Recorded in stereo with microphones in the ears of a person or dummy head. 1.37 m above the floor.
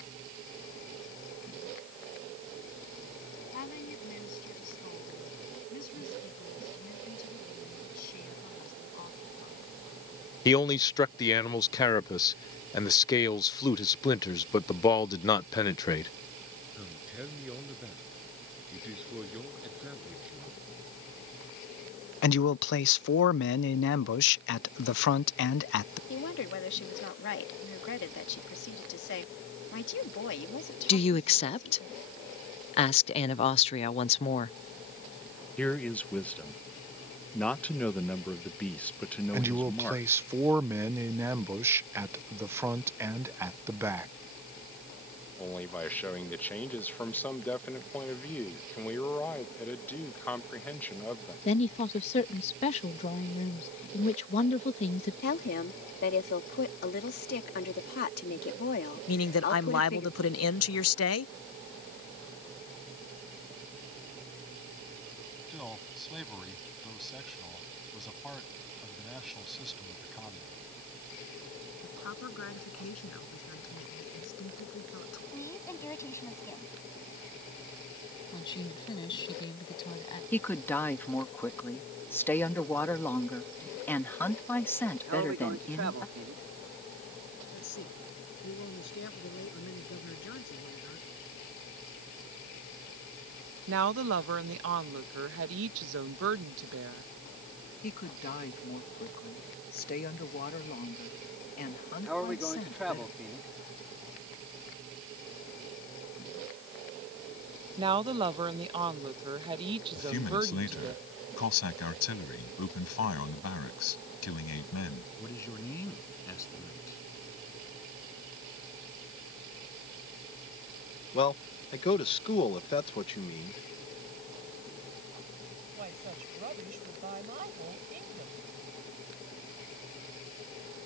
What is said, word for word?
Having administered a scalding, Miss Rusticles went into the room which she and her husband occupied. He only struck the animal's carapace, and the scales flew to splinters, but the ball did not penetrate. Come, tell me all about it. It is for your advantage, you know. And you will place four men in ambush at the front and at the... He wondered whether she was not right, and regretted that she proceeded to say, "My dear boy, you mustn't..." "Do you accept?" asked Anne of Austria once more. Here is wisdom. Not to know the number of the beast, but to know his mark. And you will place four men in ambush at the front and at the back. Only by showing the changes from some definite point of view can we arrive at a due comprehension of them. Then he thought of certain special drawing rooms in which wonderful things had... Tell him that if he'll put a little stick under the pot to make it boil... Meaning that I'll I'm liable to put an end to your stay? Still, slavery, though sectional, was a part of the national system of the commune. The proper gratification of the sensation instinctively felt cold and irritation of skin. When she had finished, she gave the guitar to Act. He could dive more quickly, stay underwater longer, and hunt by scent How better than any... Travel, Let's see. You were on the staff of the late lamented Governor Johnson, I heard. Now the lover and the onlooker had each his own burden to bear. He could dive more quickly, stay underwater longer, and hunt How are we going to travel, Phoenix? Now the lover and the onlooker had each his own burden to bear. A few minutes later, Cossack artillery opened fire on the barracks, killing eight men. What is your name? Asked the knight. Well, I go to school, if that's what you mean. Why, such rubbish would buy my whole kingdom.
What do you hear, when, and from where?
3.5 s a woman speaking: 55° left (ahead or behind)
10.4 s a man speaking: 25° left (ahead or behind)
16.8 s a man speaking: 5° right (ahead or behind)
22.2 s a man speaking: 65° left (ahead or behind)
26.1 s a woman speaking: 70° left (ahead or behind)
30.9 s a woman speaking: 35° left (ahead or behind)
35.6 s a man speaking: 10° left (ahead or behind)
39.3 s a man speaking: 15° right (ahead or behind)
45.4 s a man speaking: 10° left (ahead or behind)
51.5 s a woman speaking: 40° left (ahead or behind)
55.2 s a woman speaking: 50° left (ahead or behind)
59.1 s a man speaking: 75° left (ahead or behind)
65.5 s a man speaking: centre (ahead or behind)
71.8 s a woman speaking: 85° left
75.3 s a woman speaking: 15° left (ahead or behind)
78.3 s a woman speaking: 25° left (ahead or behind)
80.3 s a woman speaking: 15° left (ahead or behind)
85.1 s a man speaking: 80° right
87.5 s a man speaking: 60° left (ahead or behind)
93.7 s a woman speaking: 75° right (ahead or behind)
97.8 s a woman speaking: 50° left (ahead or behind)
102.0 s a man speaking: centre (ahead or behind)
107.8 s a woman speaking: 25° right (ahead or behind)
110.0 s a man speaking: 85° left
115.2 s a man speaking: 20° left (ahead or behind)
121.1 s a man speaking: 30° left (ahead or behind)
125.7 s a woman speaking: 40° right (ahead or behind)